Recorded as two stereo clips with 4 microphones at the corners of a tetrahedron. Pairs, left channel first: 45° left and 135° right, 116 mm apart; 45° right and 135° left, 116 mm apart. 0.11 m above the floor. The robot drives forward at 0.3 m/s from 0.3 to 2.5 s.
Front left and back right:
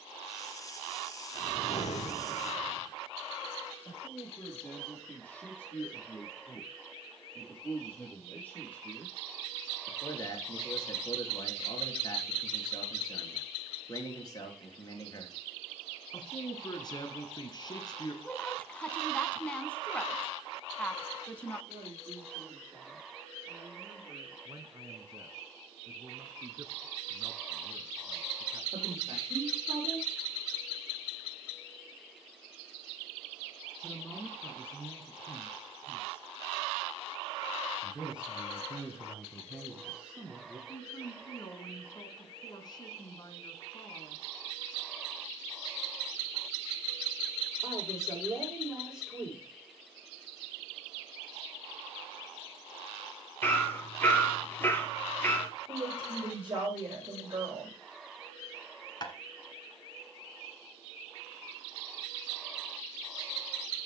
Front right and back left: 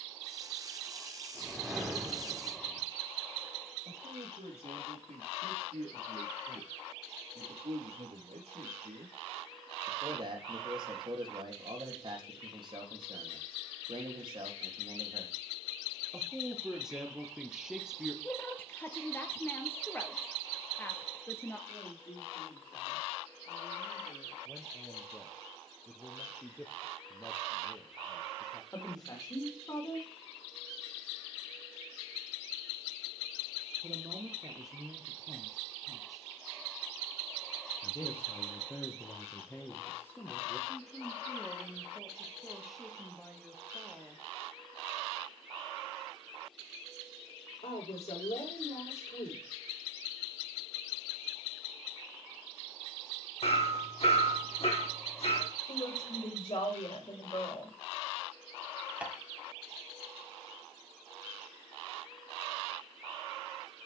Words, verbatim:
A fool, for example, can take fear of your coat. But the fool was never led to fear. Before that, Nicholas had told his wife all that had passed between himself and Sonia, blaming himself and commending her. A fool, for example, thinks Shakespeare... Who was cutting that man's throat? Asked, but do not really do things well. When I am dead, it will not be difficult to melt the more as the captain. A confession, Father? For a moment that was near to come, past. And this, I am referring to my companions. Somewhat different. You turned pale when you felt the floor shaken by your fall. I was alone last week. He looked even jollier than the girl.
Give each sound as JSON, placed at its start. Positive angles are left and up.
{"t": 1.3, "sound": "a whoosh", "azimuth_deg": 50, "distance_m": 5.0}
{"t": 3.9, "sound": "a man speaking", "azimuth_deg": 120, "distance_m": 5.0}
{"t": 9.9, "sound": "a man speaking", "azimuth_deg": 95, "distance_m": 3.5}
{"t": 16.1, "sound": "a man speaking", "azimuth_deg": 55, "distance_m": 1.6}
{"t": 18.2, "sound": "a woman speaking", "azimuth_deg": -15, "distance_m": 1.1}
{"t": 21.7, "sound": "a woman speaking", "azimuth_deg": -90, "distance_m": 5.0}
{"t": 24.4, "sound": "a man speaking", "azimuth_deg": -110, "distance_m": 1.3}
{"t": 28.7, "sound": "a woman speaking", "azimuth_deg": -100, "distance_m": 3.5}
{"t": 33.8, "sound": "a man speaking", "azimuth_deg": 105, "distance_m": 1.3}
{"t": 37.8, "sound": "a man speaking", "azimuth_deg": -70, "distance_m": 1.8}
{"t": 40.7, "sound": "a woman speaking", "azimuth_deg": 40, "distance_m": 1.7}
{"t": 47.6, "sound": "a woman speaking", "azimuth_deg": -55, "distance_m": 7.5}
{"t": 53.4, "sound": "hammering", "azimuth_deg": -25, "distance_m": 2.5}
{"t": 55.7, "sound": "a woman speaking", "azimuth_deg": -85, "distance_m": 7.0}
{"t": 59.0, "sound": "tapping", "azimuth_deg": 65, "distance_m": 1.7}